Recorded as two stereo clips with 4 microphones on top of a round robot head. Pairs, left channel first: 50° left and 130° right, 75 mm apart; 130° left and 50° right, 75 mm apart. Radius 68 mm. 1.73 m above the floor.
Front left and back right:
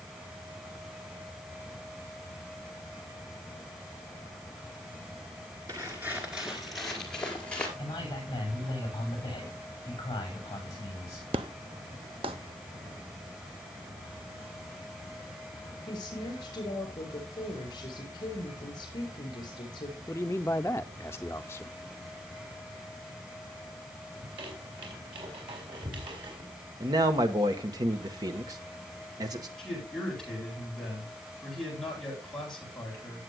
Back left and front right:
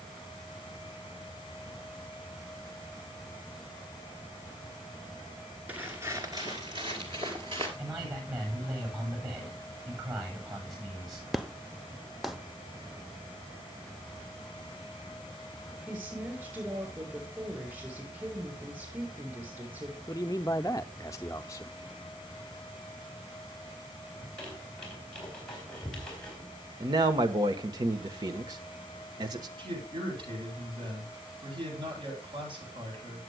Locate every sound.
5.7 s footsteps: 110° right, 1.8 m; by 7.7 s 25° right, 2.5 m
7.8 s a man speaking: straight ahead, 9 m
11.3 s an explosion: 140° right, 0.6 m
15.9 s a woman speaking: 15° left, 6.5 m
20.1 s a man speaking: 95° left, 0.5 m
24.2 s a squeak: 150° right, 4.5 m
26.8 s a man speaking: 85° right, 1.1 m
29.6 s a man speaking: 35° right, 9.5 m